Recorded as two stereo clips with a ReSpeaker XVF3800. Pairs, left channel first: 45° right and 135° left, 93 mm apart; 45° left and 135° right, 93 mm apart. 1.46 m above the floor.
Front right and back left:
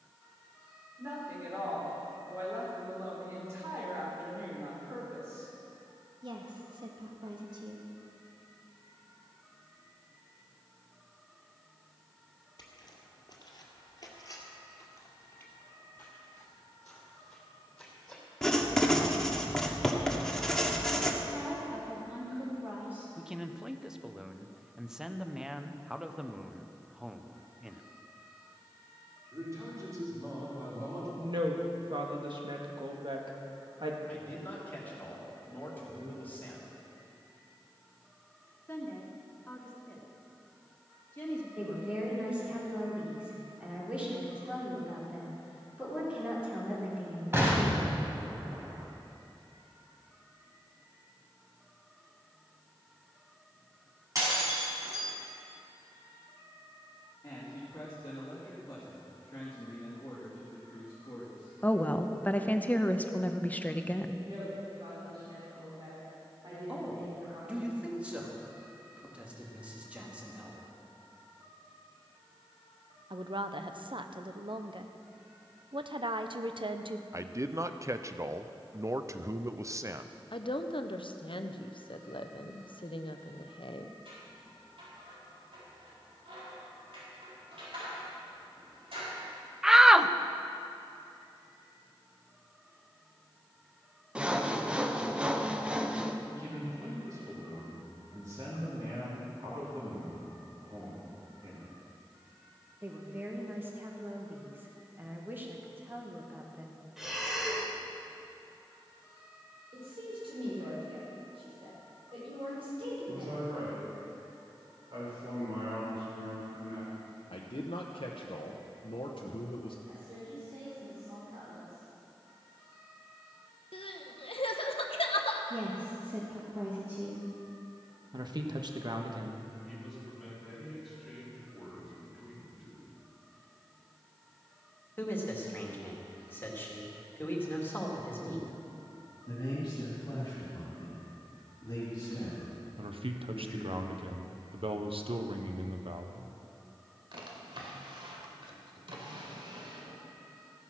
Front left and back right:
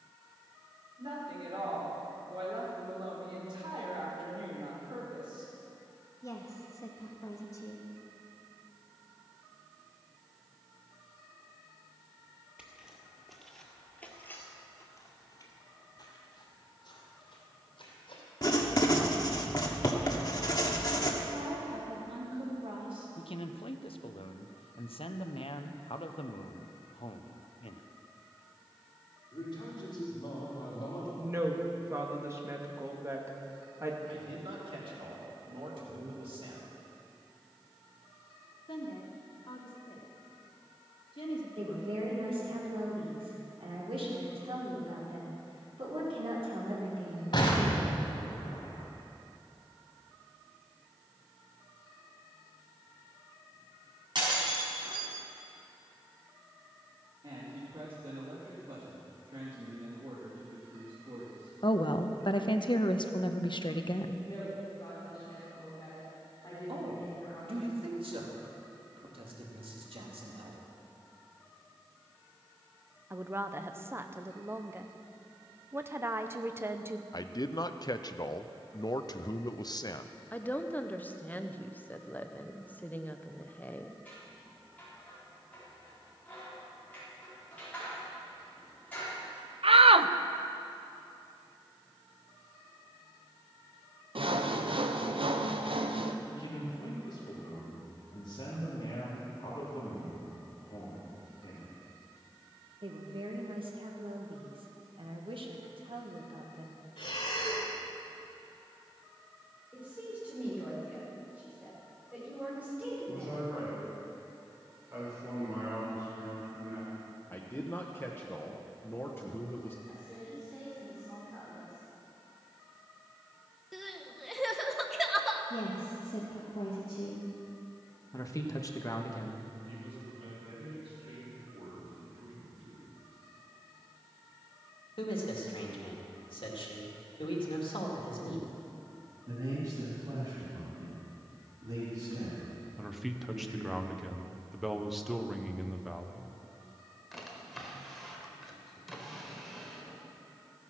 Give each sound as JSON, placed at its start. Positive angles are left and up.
{"t": 1.0, "sound": "a woman speaking", "azimuth_deg": -165, "distance_m": 4.0}
{"t": 6.2, "sound": "a woman speaking", "azimuth_deg": 100, "distance_m": 1.6}
{"t": 12.6, "sound": "footsteps", "azimuth_deg": -60, "distance_m": 2.0}
{"t": 18.4, "sound": "writing", "azimuth_deg": 35, "distance_m": 1.2}
{"t": 21.3, "sound": "a woman speaking", "azimuth_deg": -155, "distance_m": 4.0}
{"t": 23.2, "sound": "a man speaking", "azimuth_deg": 50, "distance_m": 0.8}
{"t": 29.3, "sound": "a man speaking", "azimuth_deg": 80, "distance_m": 4.0}
{"t": 31.2, "sound": "a woman speaking", "azimuth_deg": 165, "distance_m": 1.6}
{"t": 34.1, "sound": "a man speaking", "azimuth_deg": -115, "distance_m": 3.5}
{"t": 38.7, "sound": "a woman speaking", "azimuth_deg": 30, "distance_m": 2.0}
{"t": 41.6, "sound": "a woman speaking", "azimuth_deg": -150, "distance_m": 3.5}
{"t": 47.3, "sound": "an explosion", "azimuth_deg": 70, "distance_m": 3.0}
{"t": 54.1, "sound": "breaking glass", "azimuth_deg": -170, "distance_m": 5.5}
{"t": 57.2, "sound": "a man speaking", "azimuth_deg": -105, "distance_m": 2.5}
{"t": 61.6, "sound": "a woman speaking", "azimuth_deg": 25, "distance_m": 0.7}
{"t": 64.2, "sound": "a woman speaking", "azimuth_deg": 95, "distance_m": 5.0}
{"t": 66.7, "sound": "a man speaking", "azimuth_deg": -150, "distance_m": 2.5}
{"t": 73.1, "sound": "a woman speaking", "azimuth_deg": 160, "distance_m": 0.8}
{"t": 77.1, "sound": "a man speaking", "azimuth_deg": 80, "distance_m": 0.6}
{"t": 80.3, "sound": "a woman speaking", "azimuth_deg": -25, "distance_m": 0.8}
{"t": 84.0, "sound": "scissors", "azimuth_deg": 120, "distance_m": 4.5}
{"t": 89.6, "sound": "a shout", "azimuth_deg": -140, "distance_m": 0.6}
{"t": 94.2, "sound": "sawing", "azimuth_deg": -145, "distance_m": 0.8}
{"t": 96.2, "sound": "a man speaking", "azimuth_deg": 85, "distance_m": 3.5}
{"t": 102.8, "sound": "a woman speaking", "azimuth_deg": -155, "distance_m": 1.7}
{"t": 107.0, "sound": "breathing", "azimuth_deg": 50, "distance_m": 2.0}
{"t": 109.7, "sound": "a woman speaking", "azimuth_deg": 150, "distance_m": 5.0}
{"t": 113.1, "sound": "a man speaking", "azimuth_deg": 165, "distance_m": 5.5}
{"t": 117.3, "sound": "a man speaking", "azimuth_deg": -20, "distance_m": 0.9}
{"t": 119.8, "sound": "a woman speaking", "azimuth_deg": 140, "distance_m": 4.0}
{"t": 123.7, "sound": "crying", "azimuth_deg": -45, "distance_m": 1.0}
{"t": 125.5, "sound": "a woman speaking", "azimuth_deg": 65, "distance_m": 1.8}
{"t": 128.1, "sound": "a man speaking", "azimuth_deg": 95, "distance_m": 1.2}
{"t": 129.6, "sound": "a man speaking", "azimuth_deg": -135, "distance_m": 4.5}
{"t": 135.0, "sound": "a man speaking", "azimuth_deg": 25, "distance_m": 2.0}
{"t": 139.3, "sound": "a man speaking", "azimuth_deg": -90, "distance_m": 3.0}
{"t": 142.8, "sound": "a man speaking", "azimuth_deg": 135, "distance_m": 1.0}
{"t": 147.1, "sound": "a drawer", "azimuth_deg": 135, "distance_m": 1.9}